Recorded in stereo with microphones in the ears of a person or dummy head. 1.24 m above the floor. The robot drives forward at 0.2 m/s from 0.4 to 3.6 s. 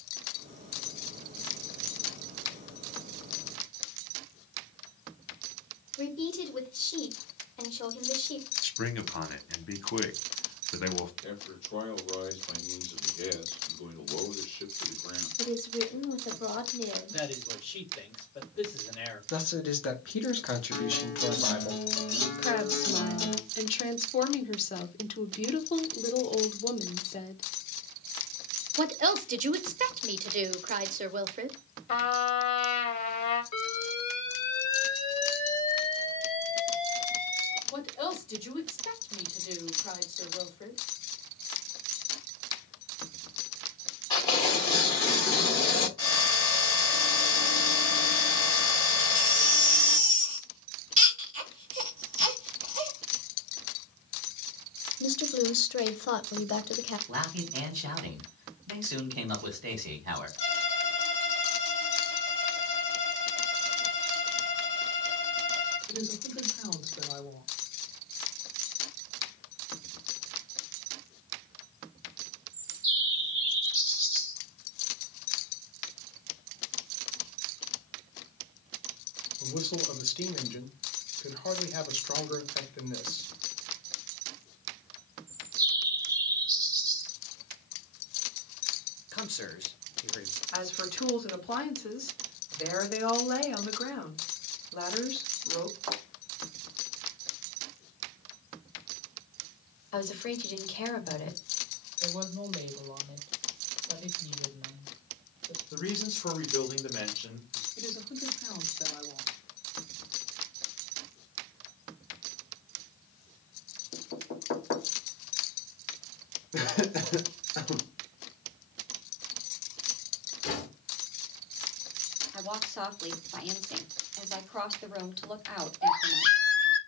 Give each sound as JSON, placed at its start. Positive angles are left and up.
{"t": 6.0, "sound": "a woman speaking", "side_deg": 40, "distance_m": 1.4}
{"t": 8.6, "sound": "a man speaking", "side_deg": 60, "distance_m": 0.8}
{"t": 11.2, "sound": "a man speaking", "side_deg": 30, "distance_m": 2.0}
{"t": 15.4, "sound": "a woman speaking", "side_deg": 50, "distance_m": 1.7}
{"t": 17.1, "sound": "a man speaking", "side_deg": 35, "distance_m": 2.0}
{"t": 19.3, "sound": "a man speaking", "side_deg": 75, "distance_m": 1.4}
{"t": 20.7, "sound": "a guitar", "side_deg": 35, "distance_m": 2.5}
{"t": 22.4, "sound": "a woman speaking", "side_deg": 30, "distance_m": 0.7}
{"t": 28.8, "sound": "a woman speaking", "side_deg": -50, "distance_m": 0.6}
{"t": 31.9, "sound": "a trumpet", "side_deg": 25, "distance_m": 0.8}
{"t": 33.5, "sound": "an alarm", "side_deg": 40, "distance_m": 2.5}
{"t": 37.7, "sound": "a woman speaking", "side_deg": 35, "distance_m": 2.0}
{"t": 44.1, "sound": "tearing paper", "side_deg": 25, "distance_m": 1.5}
{"t": 46.0, "sound": "a drill", "side_deg": 20, "distance_m": 1.7}
{"t": 49.0, "sound": "a baby crying", "side_deg": -40, "distance_m": 0.8}
{"t": 55.0, "sound": "a woman speaking", "side_deg": 75, "distance_m": 0.6}
{"t": 57.1, "sound": "a man speaking", "side_deg": -50, "distance_m": 1.4}
{"t": 60.4, "sound": "a violin", "side_deg": 65, "distance_m": 3.0}
{"t": 65.9, "sound": "a woman speaking", "side_deg": 35, "distance_m": 1.7}
{"t": 72.5, "sound": "a bird", "side_deg": -60, "distance_m": 0.9}
{"t": 79.4, "sound": "a man speaking", "side_deg": 50, "distance_m": 1.3}
{"t": 85.3, "sound": "a bird", "side_deg": -25, "distance_m": 0.5}
{"t": 89.1, "sound": "a man speaking", "side_deg": 55, "distance_m": 0.7}
{"t": 90.5, "sound": "a woman speaking", "side_deg": 55, "distance_m": 1.6}
{"t": 95.9, "sound": "a thud", "side_deg": -15, "distance_m": 1.3}
{"t": 99.9, "sound": "a woman speaking", "side_deg": 45, "distance_m": 1.7}
{"t": 102.0, "sound": "a woman speaking", "side_deg": -35, "distance_m": 1.1}
{"t": 105.7, "sound": "a man speaking", "side_deg": 40, "distance_m": 1.2}
{"t": 107.8, "sound": "a woman speaking", "side_deg": 20, "distance_m": 1.2}
{"t": 113.9, "sound": "knocking", "side_deg": 55, "distance_m": 1.9}
{"t": 116.5, "sound": "laughter", "side_deg": 70, "distance_m": 1.9}
{"t": 120.4, "sound": "knocking", "side_deg": 35, "distance_m": 1.1}
{"t": 122.3, "sound": "a woman speaking", "side_deg": -5, "distance_m": 1.0}
{"t": 125.8, "sound": "a baby crying", "side_deg": 65, "distance_m": 2.0}